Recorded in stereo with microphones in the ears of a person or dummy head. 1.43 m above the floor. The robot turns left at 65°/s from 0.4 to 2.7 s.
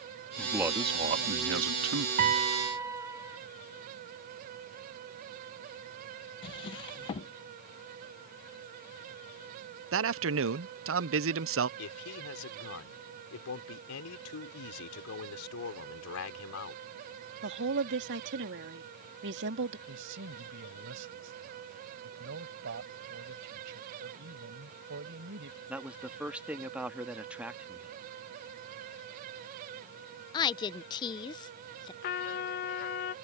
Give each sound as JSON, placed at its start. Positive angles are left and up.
{"t": 0.4, "sound": "a man speaking", "azimuth_deg": 0}
{"t": 2.2, "sound": "a piano", "azimuth_deg": -130}
{"t": 6.4, "sound": "a drawer", "side_deg": 30}
{"t": 9.9, "sound": "a man speaking", "side_deg": -75}
{"t": 11.8, "sound": "a man speaking", "side_deg": 75}
{"t": 17.4, "sound": "a woman speaking", "side_deg": -65}
{"t": 19.9, "sound": "a man speaking", "side_deg": -60}
{"t": 25.7, "sound": "a man speaking", "side_deg": -10}
{"t": 30.3, "sound": "a woman speaking", "side_deg": 25}
{"t": 32.0, "sound": "a trumpet", "side_deg": 40}